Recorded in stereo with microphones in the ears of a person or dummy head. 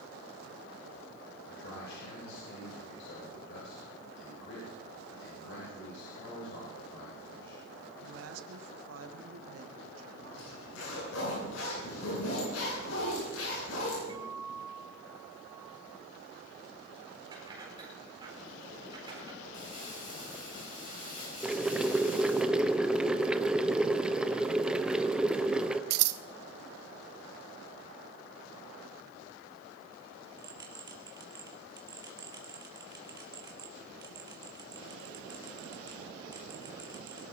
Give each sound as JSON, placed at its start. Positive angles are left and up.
{"t": 1.4, "sound": "a man speaking", "side_deg": 70, "distance_m": 8.0}
{"t": 8.0, "sound": "a woman speaking", "side_deg": -85, "distance_m": 2.0}
{"t": 10.3, "sound": "a zipper", "side_deg": 80, "distance_m": 9.5}
{"t": 14.1, "sound": "a guitar", "side_deg": -20, "distance_m": 3.5}
{"t": 17.3, "sound": "keys jangling", "side_deg": -25, "distance_m": 4.5}
{"t": 19.5, "sound": "crumpling", "side_deg": 45, "distance_m": 5.0}
{"t": 21.4, "sound": "boiling", "side_deg": -5, "distance_m": 0.8}
{"t": 25.9, "sound": "scissors", "side_deg": -65, "distance_m": 0.6}
{"t": 30.4, "sound": "a bell", "side_deg": -20, "distance_m": 2.0}